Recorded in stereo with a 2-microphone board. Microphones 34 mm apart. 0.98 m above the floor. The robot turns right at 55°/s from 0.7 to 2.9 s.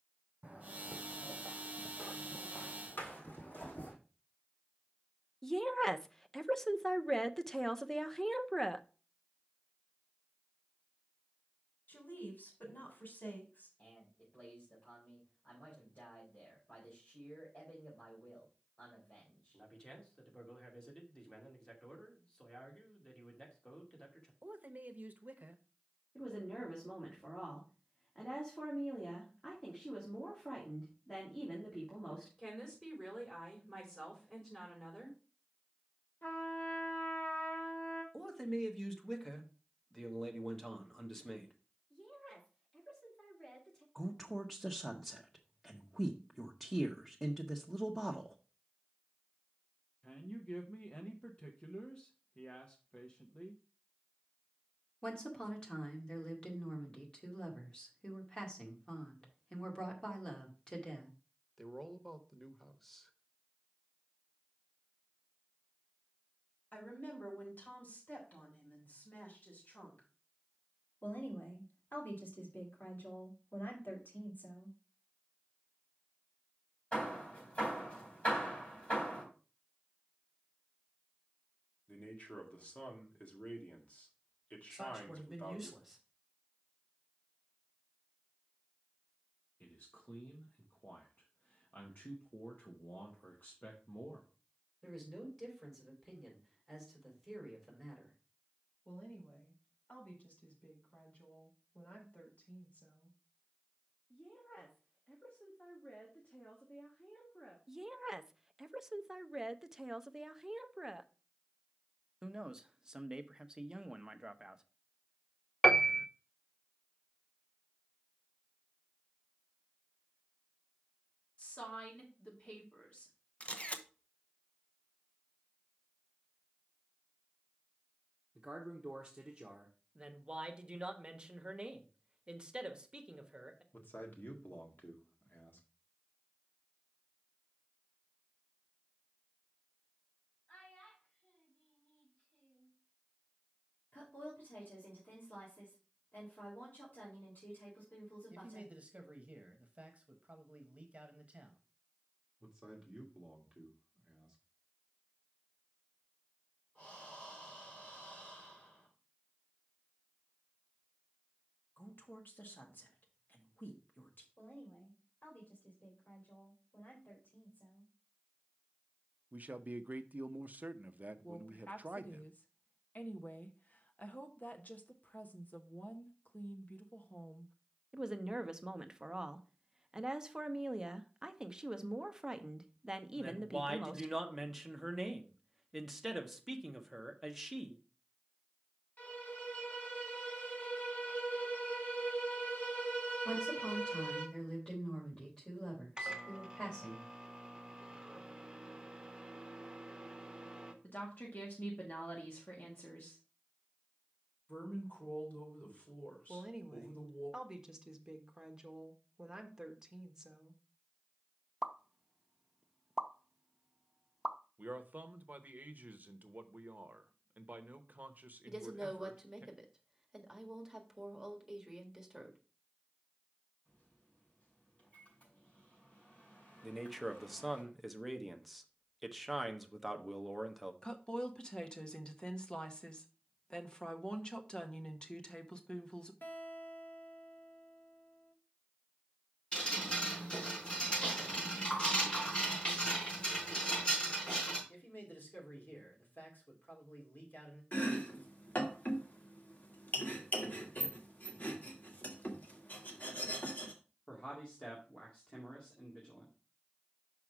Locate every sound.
0.4 s footsteps: 50° right (ahead or behind), 3 m; by 3.9 s 75° left (ahead or behind), 3.5 m
3.0 s a door slam: 90° left, 1.9 m
5.4 s a woman speaking: 10° left (ahead or behind), 0.5 m
11.9 s a woman speaking: 70° left (ahead or behind), 3 m
13.8 s a man speaking: 45° left (ahead or behind), 3.5 m
19.5 s a man speaking: 25° left (ahead or behind), 2.5 m
24.4 s a man speaking: 60° right (ahead or behind), 0.9 m
26.1 s a woman speaking: 25° left (ahead or behind), 2.5 m
32.4 s a woman speaking: 15° left (ahead or behind), 4.5 m
36.2 s a trumpet: 70° left (ahead or behind), 1.7 m
38.1 s a man speaking: 10° left (ahead or behind), 1.4 m
41.9 s a woman speaking: 20° left (ahead or behind), 3 m
44.0 s a woman speaking: 10° left (ahead or behind), 0.7 m
50.0 s a man speaking: 30° left (ahead or behind), 0.8 m
55.0 s a woman speaking: 25° left (ahead or behind), 2 m
61.6 s a man speaking: 5° left (ahead or behind), 0.9 m
66.7 s a woman speaking: 55° left (ahead or behind), 4.5 m
71.0 s a woman speaking: 80° left, 2.5 m
76.9 s hammering: 40° left (ahead or behind), 4 m
81.9 s a man speaking: 45° left (ahead or behind), 1.9 m
84.7 s a man speaking: centre (ahead or behind), 3 m
89.6 s a man speaking: 65° left (ahead or behind), 1.3 m
94.8 s a man speaking: 10° left (ahead or behind), 4 m
98.8 s a woman speaking: 50° left (ahead or behind), 4 m
104.1 s a woman speaking: 40° left (ahead or behind), 1.4 m
107.7 s a woman speaking: 15° right (ahead or behind), 0.5 m
112.2 s a man speaking: 20° right (ahead or behind), 0.6 m
115.6 s a piano: 10° left (ahead or behind), 0.5 m
121.4 s a woman speaking: 40° left (ahead or behind), 2.5 m
123.4 s a camera shutter: 40° left (ahead or behind), 0.8 m
128.3 s a man speaking: 25° right (ahead or behind), 1.0 m
129.9 s a woman speaking: 30° right (ahead or behind), 1.1 m
133.7 s a man speaking: 80° left, 1.7 m
140.5 s a child speaking: 35° left (ahead or behind), 4.5 m
143.9 s a woman speaking: 65° left (ahead or behind), 3 m
148.3 s a man speaking: 45° right (ahead or behind), 1.1 m
152.4 s a man speaking: centre (ahead or behind), 1.8 m
156.8 s breathing: 50° left (ahead or behind), 5 m
161.8 s a woman speaking: 70° left (ahead or behind), 1.6 m
164.4 s a woman speaking: 70° left (ahead or behind), 2.5 m
169.3 s a man speaking: 55° right (ahead or behind), 0.6 m
171.2 s a woman speaking: 55° left (ahead or behind), 1.0 m
177.9 s a woman speaking: 20° right (ahead or behind), 0.7 m
183.2 s a woman speaking: 5° right (ahead or behind), 1.0 m
189.0 s a violin: 70° left (ahead or behind), 2.5 m
193.2 s a woman speaking: 25° left (ahead or behind), 3.5 m
196.0 s a microwave: 20° right (ahead or behind), 1.1 m
200.8 s a woman speaking: 70° left (ahead or behind), 1.7 m
204.5 s a woman speaking: 50° left (ahead or behind), 3.5 m
206.3 s a woman speaking: 15° right (ahead or behind), 1.2 m
211.6 s a pop: 10° right (ahead or behind), 0.6 m
214.6 s a man speaking: 60° right (ahead or behind), 0.8 m
218.5 s a woman speaking: 10° right (ahead or behind), 1.6 m
223.7 s a microwave: 45° left (ahead or behind), 4.5 m
226.6 s a man speaking: centre (ahead or behind), 0.9 m
230.8 s a woman speaking: 25° left (ahead or behind), 0.9 m
236.2 s a guitar: 70° left (ahead or behind), 1.3 m
239.5 s dripping: 35° left (ahead or behind), 5 m
244.7 s a man speaking: 75° left (ahead or behind), 3 m
247.7 s chopping: 65° left (ahead or behind), 1.4 m
254.1 s a man speaking: 30° left (ahead or behind), 1.9 m